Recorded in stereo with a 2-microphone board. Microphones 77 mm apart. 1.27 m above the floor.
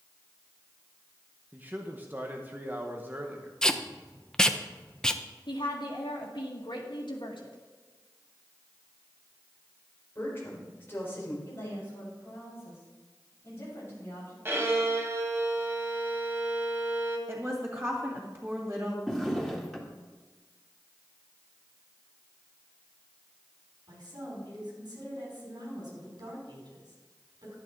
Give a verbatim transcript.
He should have started three hours earlier. He had the air of being greatly diverted. Bertram, still sitting. He lay in a sort of paralysis, indifferent to the object. It was the coffin of poor little... By some, it is considered as synonymous with the Dark Ages.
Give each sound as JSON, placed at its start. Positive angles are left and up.
{"t": 1.5, "sound": "a man speaking", "side_deg": -25, "distance_m": 1.1}
{"t": 3.6, "sound": "tape being pulled", "side_deg": 10, "distance_m": 0.6}
{"t": 5.5, "sound": "a woman speaking", "side_deg": 80, "distance_m": 1.8}
{"t": 10.2, "sound": "a woman speaking", "side_deg": 30, "distance_m": 4.0}
{"t": 11.4, "sound": "a woman speaking", "side_deg": 35, "distance_m": 6.0}
{"t": 14.4, "sound": "a violin", "side_deg": -30, "distance_m": 1.8}
{"t": 17.3, "sound": "a woman speaking", "side_deg": -30, "distance_m": 2.5}
{"t": 19.1, "sound": "a drawer", "side_deg": 0, "distance_m": 1.6}
{"t": 23.9, "sound": "a woman speaking", "side_deg": -65, "distance_m": 4.5}